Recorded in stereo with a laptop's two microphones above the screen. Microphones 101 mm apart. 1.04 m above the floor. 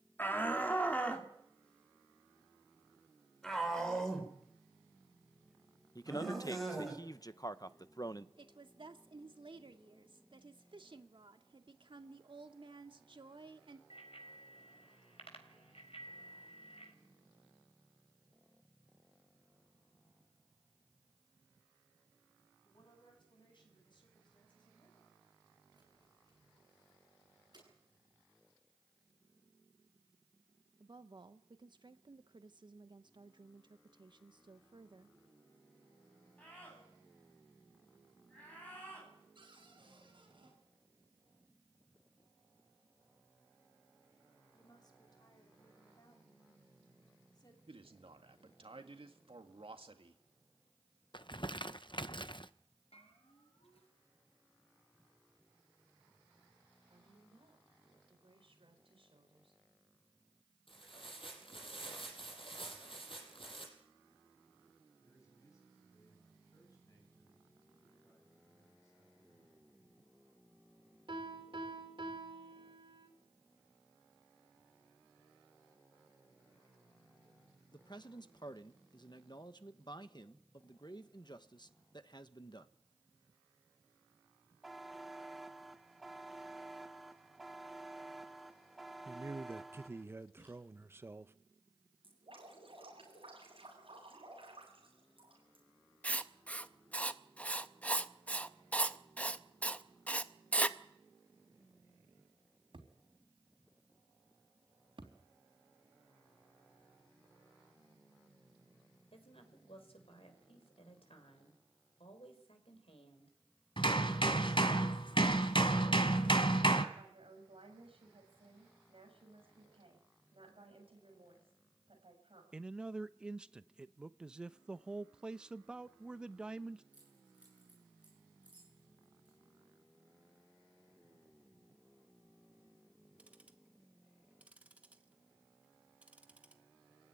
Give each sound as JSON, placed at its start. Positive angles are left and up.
{"t": 0.2, "sound": "a shout", "side_deg": 20, "distance_m": 2.0}
{"t": 6.0, "sound": "a man speaking", "side_deg": 40, "distance_m": 0.7}
{"t": 8.4, "sound": "a woman speaking", "side_deg": -60, "distance_m": 1.8}
{"t": 13.9, "sound": "a bicycle bell", "side_deg": 75, "distance_m": 4.0}
{"t": 22.6, "sound": "a woman speaking", "side_deg": 55, "distance_m": 7.0}
{"t": 25.7, "sound": "keys jangling", "side_deg": -45, "distance_m": 9.5}
{"t": 30.8, "sound": "a woman speaking", "side_deg": -50, "distance_m": 0.9}
{"t": 36.4, "sound": "a scream", "side_deg": 15, "distance_m": 9.5}
{"t": 39.4, "sound": "a cupboard door", "side_deg": -55, "distance_m": 7.0}
{"t": 44.5, "sound": "a woman speaking", "side_deg": 45, "distance_m": 3.0}
{"t": 47.7, "sound": "a man speaking", "side_deg": -70, "distance_m": 2.0}
{"t": 51.1, "sound": "crumpling", "side_deg": 55, "distance_m": 0.6}
{"t": 52.9, "sound": "a bell", "side_deg": 85, "distance_m": 6.0}
{"t": 56.9, "sound": "a woman speaking", "side_deg": -65, "distance_m": 4.0}
{"t": 60.7, "sound": "tearing paper", "side_deg": 60, "distance_m": 5.0}
{"t": 65.0, "sound": "a man speaking", "side_deg": 35, "distance_m": 8.0}
{"t": 71.1, "sound": "a piano", "side_deg": -60, "distance_m": 4.5}
{"t": 77.7, "sound": "a man speaking", "side_deg": 45, "distance_m": 1.2}
{"t": 84.6, "sound": "a buzzer", "side_deg": 0, "distance_m": 0.9}
{"t": 89.0, "sound": "a man speaking", "side_deg": -25, "distance_m": 0.7}
{"t": 90.4, "sound": "a splash", "side_deg": -20, "distance_m": 9.0}
{"t": 92.0, "sound": "dripping", "side_deg": -65, "distance_m": 8.5}
{"t": 96.0, "sound": "writing", "side_deg": 15, "distance_m": 0.6}
{"t": 102.7, "sound": "hammering", "side_deg": -60, "distance_m": 4.0}
{"t": 109.1, "sound": "a woman speaking", "side_deg": 80, "distance_m": 4.0}
{"t": 113.8, "sound": "hammering", "side_deg": 60, "distance_m": 2.0}
{"t": 117.0, "sound": "a woman speaking", "side_deg": -70, "distance_m": 7.0}
{"t": 122.5, "sound": "a man speaking", "side_deg": -10, "distance_m": 0.6}
{"t": 126.9, "sound": "keys jangling", "side_deg": -15, "distance_m": 8.5}
{"t": 133.2, "sound": "ticking", "side_deg": -15, "distance_m": 1.0}